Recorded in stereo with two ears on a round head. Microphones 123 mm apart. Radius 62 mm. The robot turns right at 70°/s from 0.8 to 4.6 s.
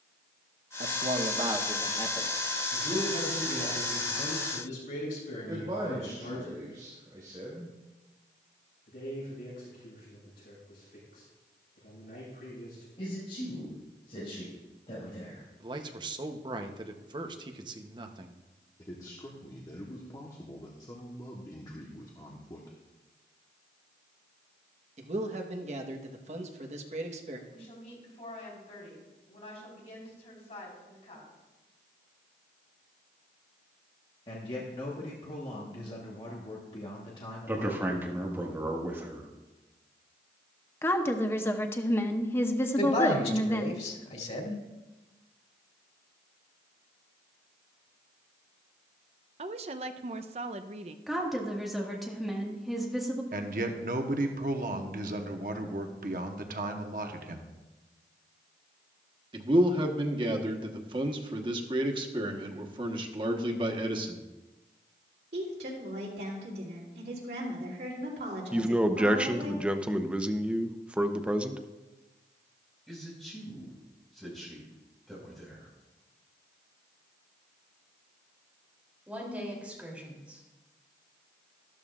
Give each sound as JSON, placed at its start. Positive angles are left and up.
{"t": 0.8, "sound": "a man speaking", "azimuth_deg": -75, "distance_m": 0.8}
{"t": 2.7, "sound": "a man speaking", "azimuth_deg": -70, "distance_m": 6.5}
{"t": 5.5, "sound": "a man speaking", "side_deg": -30, "distance_m": 3.0}
{"t": 8.9, "sound": "a man speaking", "side_deg": 80, "distance_m": 6.5}
{"t": 13.0, "sound": "a man speaking", "side_deg": 45, "distance_m": 5.5}
{"t": 15.6, "sound": "a man speaking", "side_deg": -35, "distance_m": 0.8}
{"t": 18.8, "sound": "a man speaking", "side_deg": 25, "distance_m": 1.1}
{"t": 25.0, "sound": "a man speaking", "side_deg": -50, "distance_m": 1.2}
{"t": 27.5, "sound": "a woman speaking", "side_deg": 50, "distance_m": 4.5}
{"t": 34.3, "sound": "a man speaking", "side_deg": 35, "distance_m": 1.3}
{"t": 37.5, "sound": "a man speaking", "side_deg": -15, "distance_m": 1.7}
{"t": 40.8, "sound": "a woman speaking", "side_deg": 15, "distance_m": 0.9}
{"t": 42.8, "sound": "a man speaking", "side_deg": 45, "distance_m": 2.0}
{"t": 49.4, "sound": "a woman speaking", "side_deg": -45, "distance_m": 0.7}
{"t": 51.1, "sound": "a woman speaking", "side_deg": 0, "distance_m": 1.8}
{"t": 53.3, "sound": "a man speaking", "side_deg": -70, "distance_m": 1.1}
{"t": 59.3, "sound": "a man speaking", "side_deg": -35, "distance_m": 1.2}
{"t": 65.3, "sound": "a woman speaking", "side_deg": -85, "distance_m": 3.0}
{"t": 68.5, "sound": "a man speaking", "side_deg": -10, "distance_m": 0.7}
{"t": 72.9, "sound": "a man speaking", "side_deg": 0, "distance_m": 5.5}
{"t": 79.1, "sound": "a woman speaking", "side_deg": -10, "distance_m": 3.0}